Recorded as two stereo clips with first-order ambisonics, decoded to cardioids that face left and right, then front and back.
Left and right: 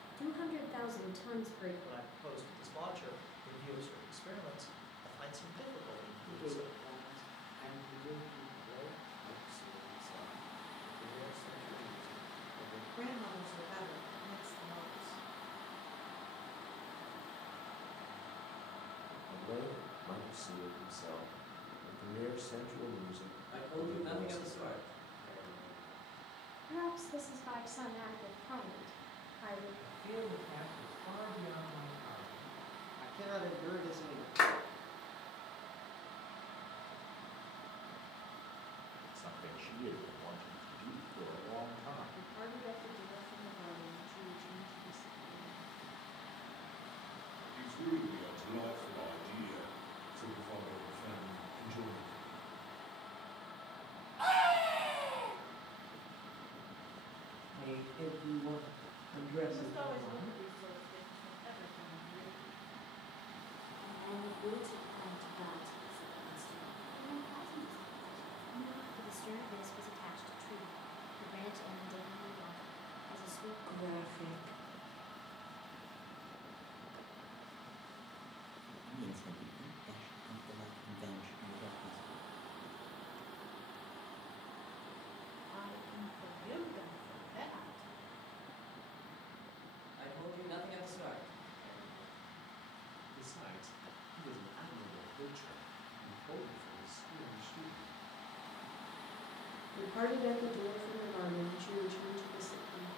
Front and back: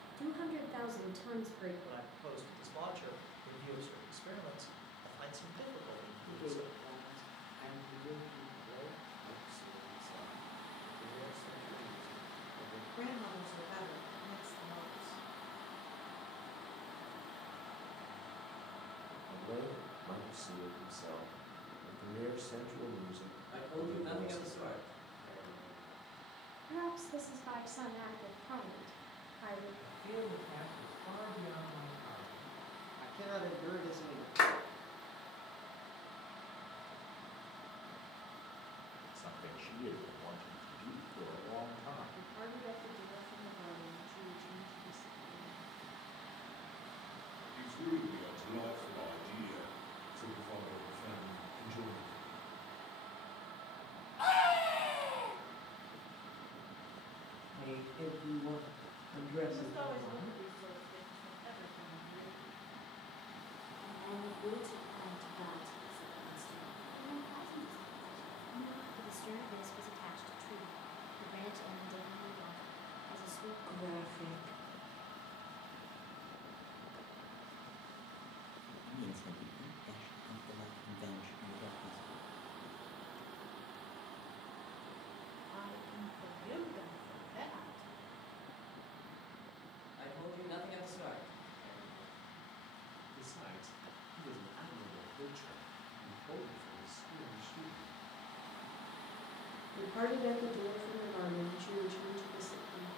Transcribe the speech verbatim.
two hundred thousand tons per year. When I proposed to this launcher in view of certain experiments, I find some difficulty in doing so. And we will do more observations on the more centuries of the grandmothers will have it next to Mars. And later, Michael Seared himself with the mere sensual music. I told you nothing of the sort. Perhaps this is by some act of Parliament. I would feel the fact is far beyond my power. I cannot endure this anymore. Something she had been wanting to do for a long time. I parted up the door from the garden to return to the city. It's really a delightful idea to the father of the family enjoying it. Hey, if you want to undress it, always want to be so fit from everything. And the boots have come to that, said the master. And then thousands of them. The stern of this was attached to a tree. The branch ended in the water as a sweet graphic. Niestety, też antylaki węż i robisk. I can forgive them for that. I told you nothing of the sort. Besides, he was an admirable coacher and important for his school and student. We parted at the door from the garden to return to the city.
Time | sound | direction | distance
0.2 | a woman speaking | 140° left | 0.6 m
1.9 | a man speaking | 175° right | 0.7 m
6.3 | a man speaking | 15° left | 0.9 m
8.6 | a man speaking | 125° left | 0.6 m
13.0 | a woman speaking | straight ahead | 0.6 m
19.3 | a man speaking | 130° left | 0.8 m
23.5 | a man speaking | 90° left | 0.9 m
26.7 | a woman speaking | 175° left | 0.5 m
29.8 | a man speaking | 85° right | 1.6 m
33.0 | a man speaking | 140° right | 0.6 m
34.4 | a clap | 40° left | 1.5 m
39.1 | a man speaking | 55° right | 0.6 m
42.1 | a woman speaking | 130° left | 0.6 m
47.5 | a man speaking | 120° right | 2 m
54.2 | a scream | 15° right | 0.7 m
57.5 | a woman speaking | 75° right | 1.5 m
59.5 | a woman speaking | 140° right | 0.8 m
63.8 | a woman speaking | 45° left | 1.5 m
66.8 | a woman speaking | 5° right | 1.2 m
69.0 | a woman speaking | 35° left | 0.7 m
73.7 | a woman speaking | 105° right | 1.4 m
78.8 | a man speaking | 10° right | 0.6 m
85.5 | a woman speaking | 140° right | 1.2 m
90.0 | a man speaking | 45° right | 1.1 m
93.2 | a man speaking | 115° right | 0.8 m
99.8 | a woman speaking | 55° left | 1.2 m